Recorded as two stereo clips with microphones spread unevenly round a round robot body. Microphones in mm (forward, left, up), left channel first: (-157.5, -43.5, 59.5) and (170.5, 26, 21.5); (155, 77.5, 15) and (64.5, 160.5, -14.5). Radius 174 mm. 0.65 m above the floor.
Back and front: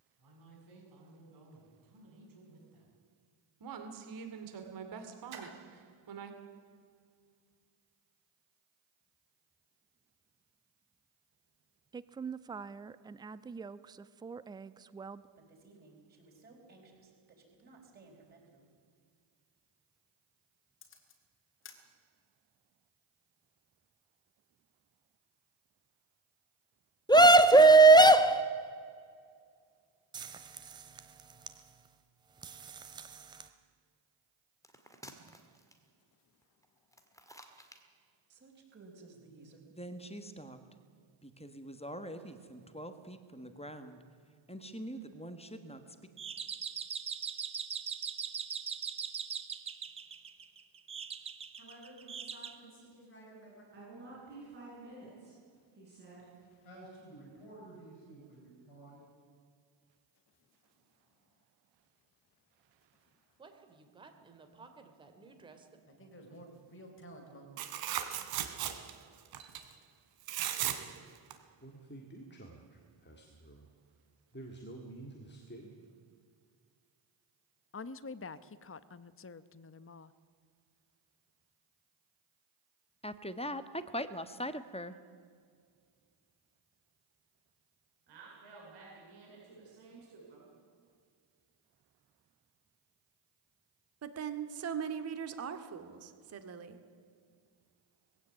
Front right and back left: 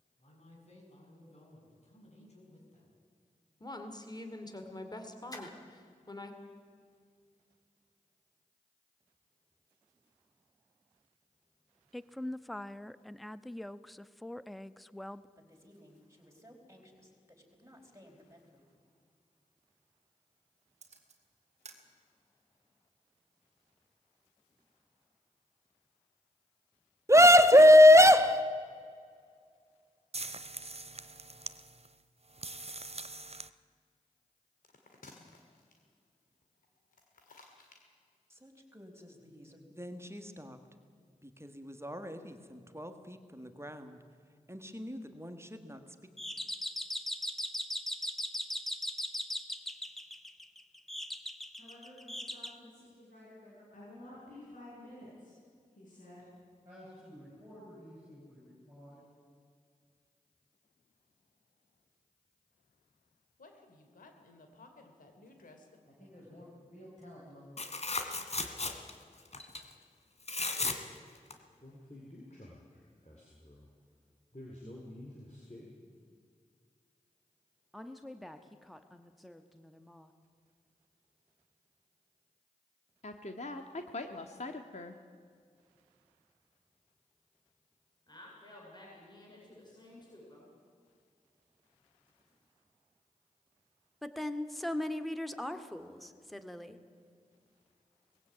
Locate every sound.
0.2 s a man speaking: 15° right, 7 m
3.6 s a woman speaking: 20° left, 2.5 m
5.3 s a splash: 20° left, 3.5 m
11.9 s a woman speaking: 70° left, 0.6 m
15.4 s a woman speaking: 75° left, 4.5 m
20.8 s a camera shutter: 135° left, 1.9 m
27.1 s a scream: 110° left, 0.9 m
30.1 s frying: 90° left, 0.8 m
34.6 s a bell: 85° right, 1.7 m
38.3 s a woman speaking: 70° left, 4.5 m
39.7 s a woman speaking: 120° left, 1.3 m
46.2 s a doorbell: 65° left, 1.2 m
51.6 s a woman speaking: 110° right, 6.5 m
53.7 s a woman speaking: 50° right, 8 m
56.6 s a man speaking: 140° right, 9.5 m
63.4 s a woman speaking: 60° right, 2 m
65.9 s a man speaking: 110° right, 3.5 m
67.6 s tearing paper: 15° right, 2 m
71.6 s a man speaking: 105° right, 1.9 m
77.7 s a woman speaking: 160° right, 0.6 m
83.0 s a woman speaking: 95° right, 0.8 m
88.1 s a woman speaking: 10° left, 8 m
94.0 s a woman speaking: 50° left, 1.7 m